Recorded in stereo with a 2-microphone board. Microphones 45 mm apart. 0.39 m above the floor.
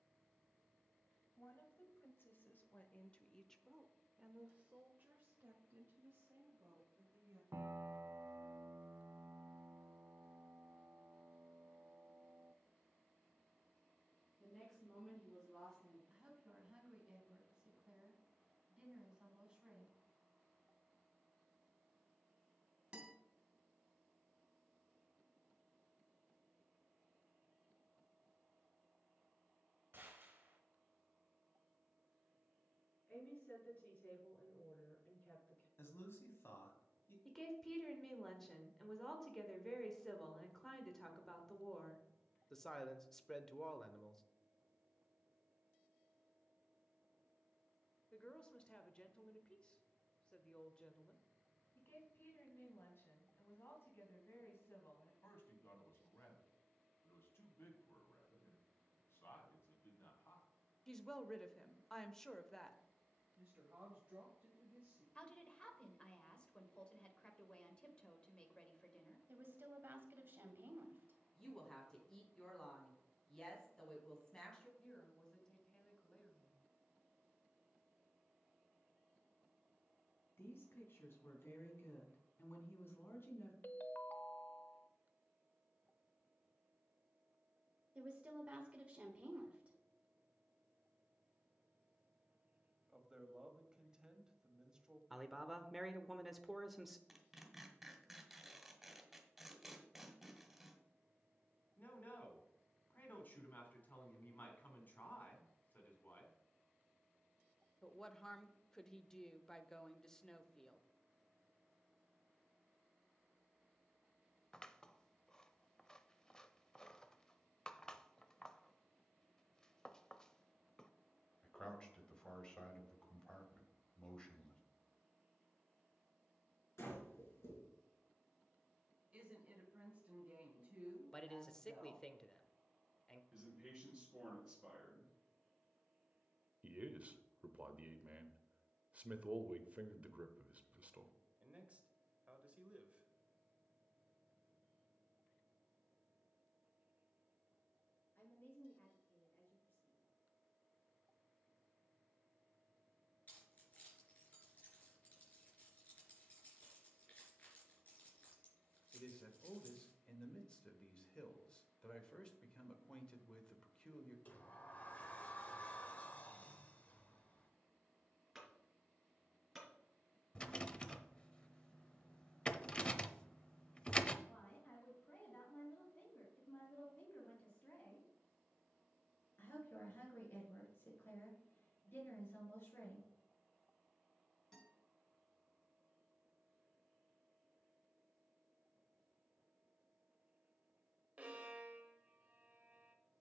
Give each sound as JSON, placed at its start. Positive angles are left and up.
{"t": 1.4, "sound": "a woman speaking", "side_deg": 65, "distance_m": 2.0}
{"t": 7.5, "sound": "a piano", "side_deg": -80, "distance_m": 0.5}
{"t": 14.4, "sound": "a woman speaking", "side_deg": 5, "distance_m": 4.0}
{"t": 16.1, "sound": "a woman speaking", "side_deg": -20, "distance_m": 3.5}
{"t": 22.9, "sound": "a guitar", "side_deg": -25, "distance_m": 3.0}
{"t": 29.9, "sound": "a gunshot", "side_deg": -55, "distance_m": 3.0}
{"t": 33.1, "sound": "a woman speaking", "side_deg": 35, "distance_m": 6.0}
{"t": 35.8, "sound": "a man speaking", "side_deg": 65, "distance_m": 2.5}
{"t": 37.2, "sound": "a woman speaking", "side_deg": 10, "distance_m": 1.5}
{"t": 42.5, "sound": "a man speaking", "side_deg": 10, "distance_m": 0.9}
{"t": 48.1, "sound": "a woman speaking", "side_deg": 25, "distance_m": 1.1}
{"t": 51.8, "sound": "a woman speaking", "side_deg": 65, "distance_m": 3.0}
{"t": 55.2, "sound": "a man speaking", "side_deg": 70, "distance_m": 3.0}
{"t": 60.9, "sound": "a woman speaking", "side_deg": 10, "distance_m": 1.0}
{"t": 63.4, "sound": "a woman speaking", "side_deg": -30, "distance_m": 1.7}
{"t": 65.2, "sound": "a woman speaking", "side_deg": 25, "distance_m": 1.7}
{"t": 69.3, "sound": "a woman speaking", "side_deg": -55, "distance_m": 2.0}
{"t": 71.3, "sound": "a woman speaking", "side_deg": 15, "distance_m": 3.5}
{"t": 74.8, "sound": "a woman speaking", "side_deg": 20, "distance_m": 2.5}
{"t": 80.4, "sound": "a woman speaking", "side_deg": 65, "distance_m": 3.0}
{"t": 83.6, "sound": "a ringtone", "side_deg": 50, "distance_m": 0.6}
{"t": 88.0, "sound": "a woman speaking", "side_deg": -30, "distance_m": 1.6}
{"t": 92.9, "sound": "a man speaking", "side_deg": -15, "distance_m": 1.5}
{"t": 95.1, "sound": "a man speaking", "side_deg": 0, "distance_m": 0.8}
{"t": 97.1, "sound": "tearing paper", "side_deg": -5, "distance_m": 1.9}
{"t": 101.8, "sound": "a man speaking", "side_deg": 50, "distance_m": 3.0}
{"t": 107.8, "sound": "a woman speaking", "side_deg": 15, "distance_m": 0.8}
{"t": 114.5, "sound": "scissors", "side_deg": 15, "distance_m": 0.6}
{"t": 121.4, "sound": "a man speaking", "side_deg": 20, "distance_m": 2.5}
{"t": 126.8, "sound": "breathing", "side_deg": 80, "distance_m": 5.0}
{"t": 129.1, "sound": "a woman speaking", "side_deg": -30, "distance_m": 2.5}
{"t": 131.1, "sound": "a man speaking", "side_deg": 15, "distance_m": 0.8}
{"t": 133.3, "sound": "a man speaking", "side_deg": -5, "distance_m": 4.5}
{"t": 136.6, "sound": "a man speaking", "side_deg": -30, "distance_m": 1.0}
{"t": 141.4, "sound": "a man speaking", "side_deg": -30, "distance_m": 1.6}
{"t": 148.2, "sound": "a woman speaking", "side_deg": 50, "distance_m": 6.0}
{"t": 153.3, "sound": "keys jangling", "side_deg": 35, "distance_m": 4.0}
{"t": 158.9, "sound": "a man speaking", "side_deg": 25, "distance_m": 1.4}
{"t": 164.2, "sound": "a sliding door", "side_deg": 40, "distance_m": 1.0}
{"t": 168.3, "sound": "a clunk", "side_deg": 0, "distance_m": 4.5}
{"t": 170.3, "sound": "a rattle", "side_deg": 25, "distance_m": 0.7}
{"t": 174.3, "sound": "a woman speaking", "side_deg": 50, "distance_m": 3.0}
{"t": 179.4, "sound": "a woman speaking", "side_deg": 60, "distance_m": 5.5}
{"t": 184.5, "sound": "a guitar", "side_deg": 15, "distance_m": 4.5}
{"t": 191.2, "sound": "a violin", "side_deg": -35, "distance_m": 1.5}